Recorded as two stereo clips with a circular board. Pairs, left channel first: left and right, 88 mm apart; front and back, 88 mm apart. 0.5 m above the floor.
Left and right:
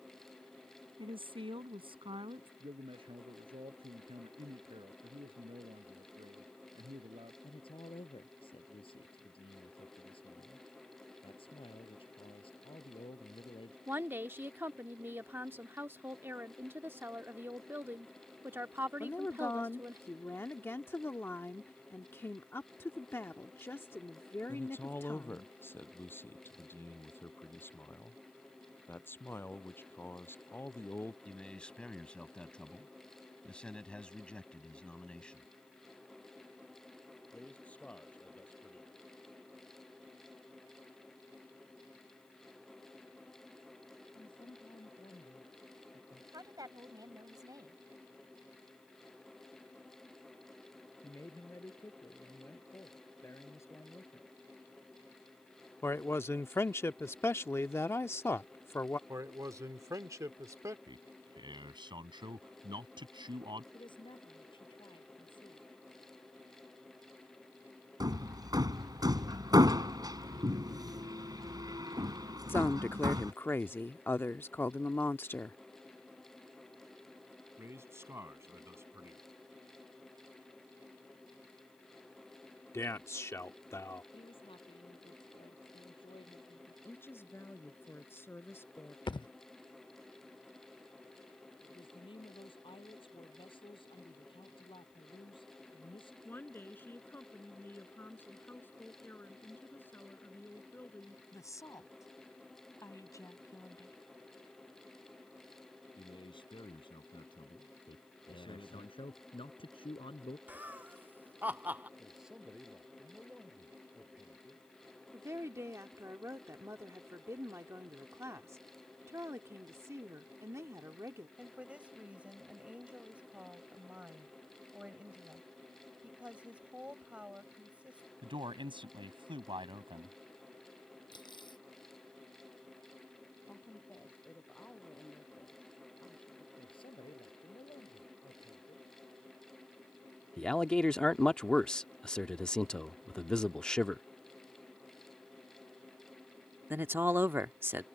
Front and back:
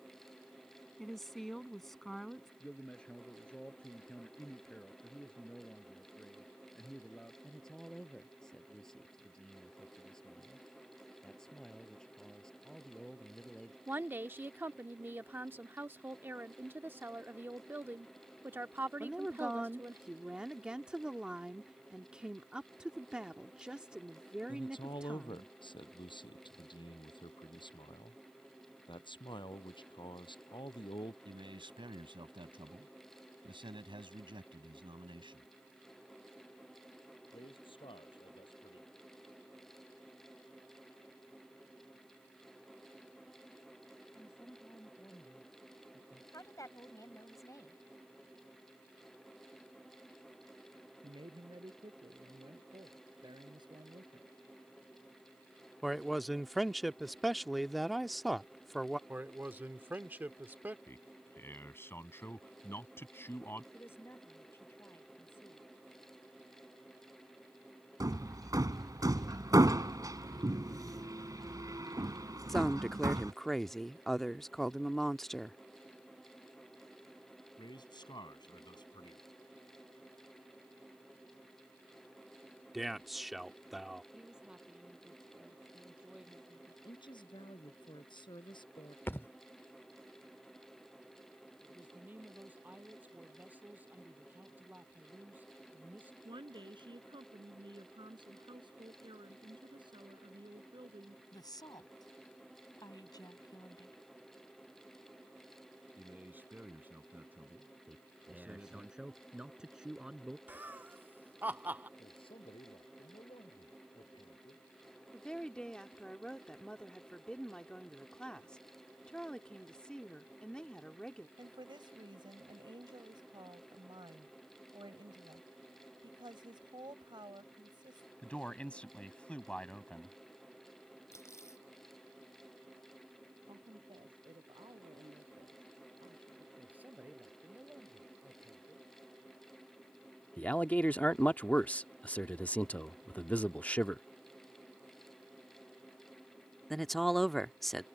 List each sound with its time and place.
1.0 s a woman speaking: 85° right
2.6 s a man speaking: 80° right
7.4 s a man speaking: 80° left
13.9 s a woman speaking: 135° right
19.0 s a woman speaking: 110° left
24.5 s a man speaking: 25° left
31.2 s a man speaking: 170° left
37.3 s a man speaking: 15° left
44.1 s a man speaking: 60° left
46.3 s a woman speaking: 50° right
51.0 s a man speaking: 150° left
55.8 s a man speaking: 85° left
59.1 s a man speaking: 120° right
60.9 s a man speaking: 65° right
63.7 s a woman speaking: 60° left
68.0 s hammering: 135° right
72.5 s a woman speaking: 80° left
77.6 s a man speaking: 30° right
82.7 s a man speaking: 90° left
84.1 s a woman speaking: 100° left
86.8 s a woman speaking: 25° left
89.1 s a thud: 65° left
91.6 s a woman speaking: 110° left
96.2 s a woman speaking: 155° left
101.3 s a woman speaking: 35° left
106.0 s a man speaking: 110° left
107.9 s a man speaking: 100° left
110.5 s laughter: 135° right
112.0 s a man speaking: 10° right
115.1 s a woman speaking: 70° right
121.4 s a woman speaking: 165° right
128.2 s a man speaking: 80° right
131.1 s cutlery clinking: 55° left
133.5 s a woman speaking: 160° left
136.6 s a man speaking: 110° left
140.4 s a man speaking: 25° left
146.7 s a man speaking: 80° right